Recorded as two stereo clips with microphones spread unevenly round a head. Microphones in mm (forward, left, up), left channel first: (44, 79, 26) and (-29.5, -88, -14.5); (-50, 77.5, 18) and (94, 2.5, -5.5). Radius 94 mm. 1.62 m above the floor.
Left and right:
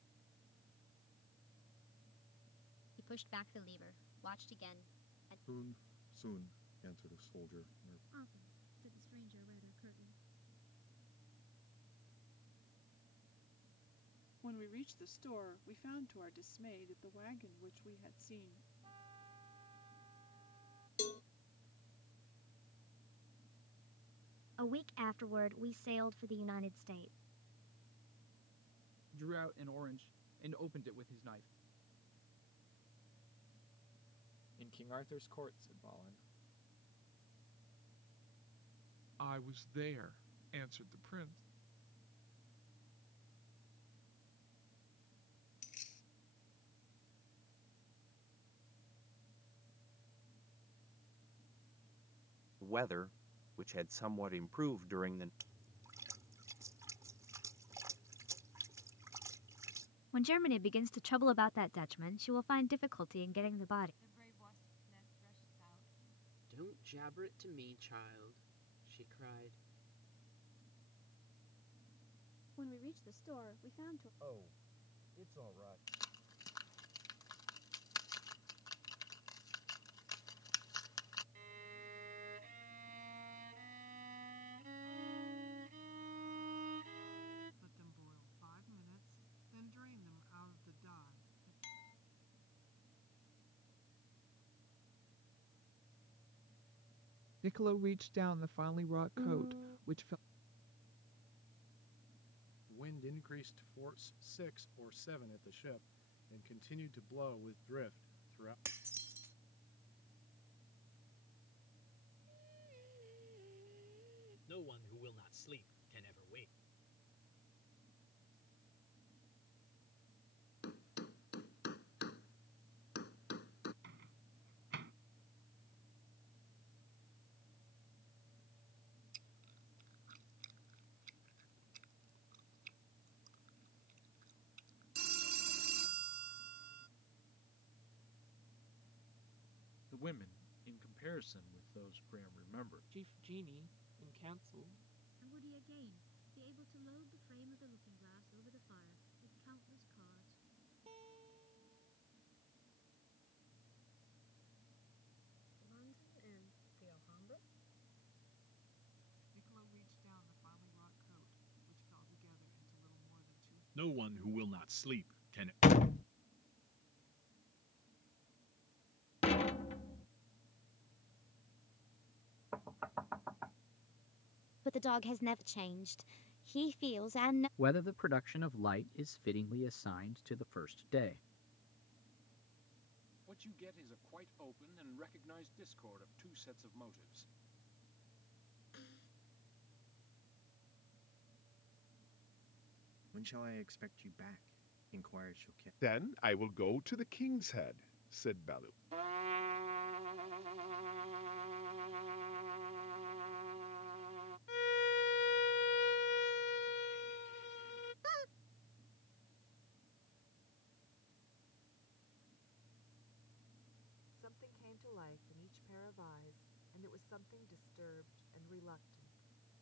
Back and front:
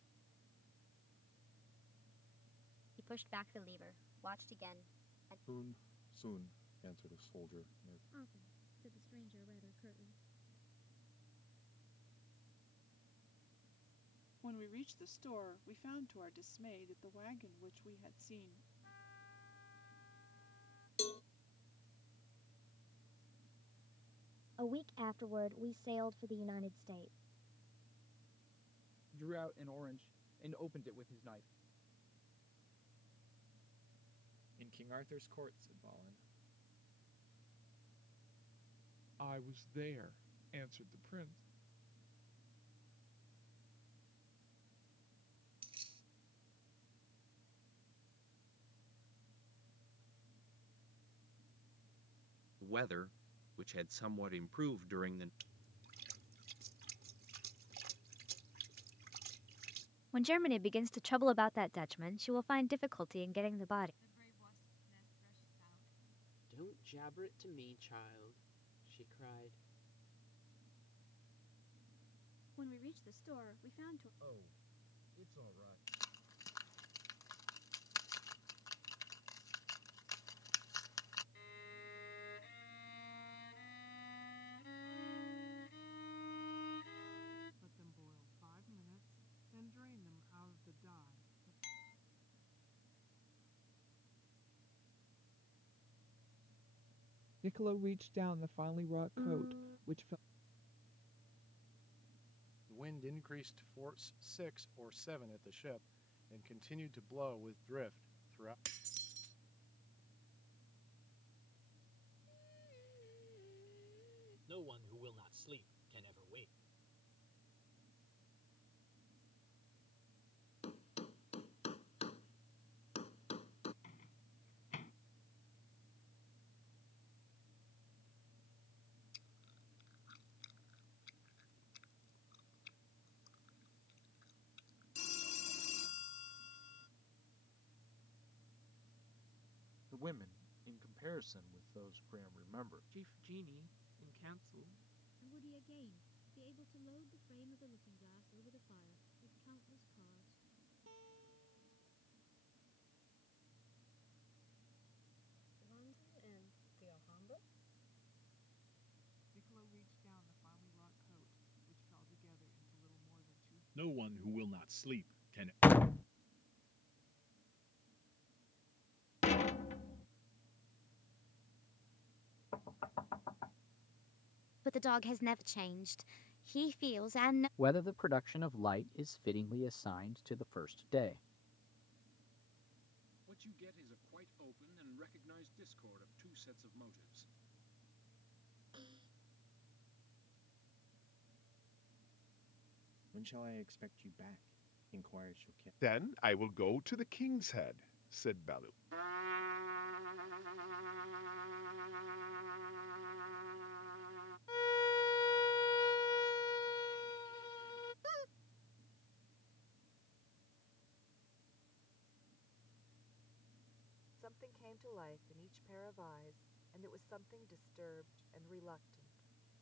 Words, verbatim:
He pushed back the lever, watched again, and... Soon, soon, answered a soldier. Often, said the stranger rather curtly. When we reached the store, we found to our dismay that the wagon which we had seen A week afterward, we sailed for the United States. Drew out an orange and opened it with his knife. In King Arthur's court, said Balin. I was there, answered the prince. The weather, which had somewhat improved during the... When Germany begins to trouble about that Dutchman, she will find difficulty in getting the body. Don't jabber it to me, child, she cried. When we reached the store, we found to... Oh, it's all right. Let them boil five minutes, then drain them out of the dye. Nicola reached down the finely wrought coat, which fell... The wind increased to force six or seven at the ship, and continued to blow with drift throughout. No one who will not sleep can ever wake. The women, in comparison with those Graham remembered, chief genie in council. And would he again be able to load the frame of the looking glass over the fire with countless cards? London and the Alhambra? Nicola reached down the finely wrought coat, which fell together into little more than two... No one who will not sleep can... But the dog has never changed. He feels and... Whether the production of light is fittingly assigned to the first day. What you get is a quite open and recognized discord of two sets of motives. When shall I expect you back? Inquired Chouquet. Then I will go to the King's Head, said Baloo. Something came to life in each pair of eyes, and it was something disturbed and reluctant.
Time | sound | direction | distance
3.0 | a woman speaking | 55° left | ?
5.5 | a man speaking | 95° left | ?
8.1 | a woman speaking | 115° right | ?
14.4 | a woman speaking | 110° left | ?
18.8 | a trumpet | straight behind | ?
21.0 | a cowbell | 105° left | ?
24.6 | a woman speaking | 100° right | ?
29.1 | a man speaking | 120° right | ?
34.6 | a man speaking | 5° left | ?
39.2 | a woman speaking | 80° right | ?
45.6 | keys jangling | 30° left | ?
52.6 | a man speaking | 30° right | ?
55.4 | a splash | 30° right | ?
60.1 | a woman speaking | 60° left | ?
64.0 | a woman speaking | 150° left | ?
66.5 | a woman speaking | 155° right | ?
72.6 | a woman speaking | 140° left | ?
74.2 | a man speaking | 35° right | ?
75.9 | keys jangling | 105° left | ?
81.3 | a violin | 165° right | ?
87.6 | a woman speaking | 110° right | ?
91.6 | a clink | 125° left | ?
97.4 | a woman speaking | 85° right | ?
99.2 | a piano | 60° right | ?
102.7 | a man speaking | 60° left | ?
108.7 | dishes clattering | 30° right | ?
112.3 | singing | 165° right | ?
114.5 | a man speaking | 30° left | ?
120.6 | a thud | 100° left | ?
123.8 | a microwave | 150° right | ?
129.1 | chewing | 165° right | ?
134.9 | a phone ringing | 160° right | ?
139.9 | a man speaking | 40° left | ?
142.9 | a woman speaking | 55° right | ?
145.2 | a woman speaking | 145° right | ?
150.9 | a guitar | 50° right | ?
155.6 | a woman speaking | 105° left | ?
159.3 | a woman speaking | 125° right | ?
163.8 | a man speaking | 80° right | ?
165.6 | a door slam | 85° left | ?
169.2 | dishes clattering | 115° left | ?
172.5 | knocking | 150° left | ?
174.7 | a woman speaking | 120° left | ?
177.6 | a man speaking | 90° left | ?
183.3 | a man speaking | 25° right | ?
188.7 | a snare drum | 35° left | ?
193.1 | a man speaking | 85° right | ?
195.8 | a man speaking | 115° left | ?
198.9 | a trumpet | 55° right | ?
204.5 | a violin | 90° left | ?
208.0 | a squeak | 80° right | ?
214.2 | a woman speaking | 65° left | ?